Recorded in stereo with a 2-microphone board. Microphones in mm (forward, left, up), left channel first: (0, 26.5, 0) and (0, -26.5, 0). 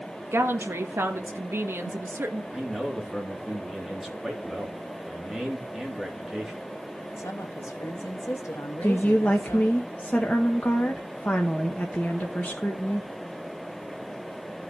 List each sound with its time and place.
0.3 s a woman speaking: 50° right (ahead or behind), 1.3 m
2.5 s a man speaking: centre (ahead or behind), 3 m
7.2 s a woman speaking: 75° left (ahead or behind), 1.8 m
8.8 s a woman speaking: 30° left (ahead or behind), 0.8 m